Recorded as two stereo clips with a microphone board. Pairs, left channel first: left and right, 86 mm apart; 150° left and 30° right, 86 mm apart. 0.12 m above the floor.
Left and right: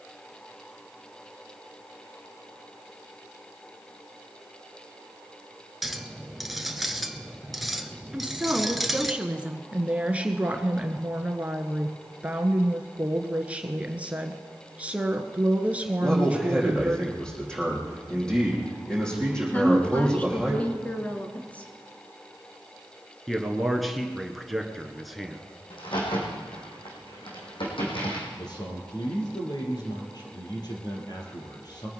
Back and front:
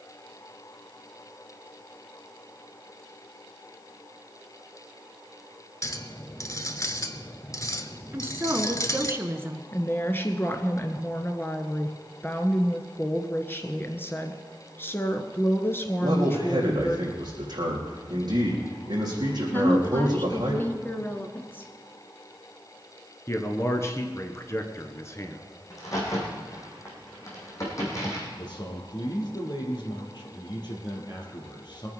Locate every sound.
5.8 s a clink: straight behind, 0.9 m
8.1 s a woman speaking: 30° right, 1.3 m
9.7 s a woman speaking: 160° right, 1.5 m
16.0 s a man speaking: 10° left, 5 m
19.5 s a woman speaking: 135° left, 1.5 m
23.3 s a man speaking: straight behind, 1.7 m
25.7 s a crack: 100° left, 4.5 m
28.4 s a man speaking: 125° left, 3.5 m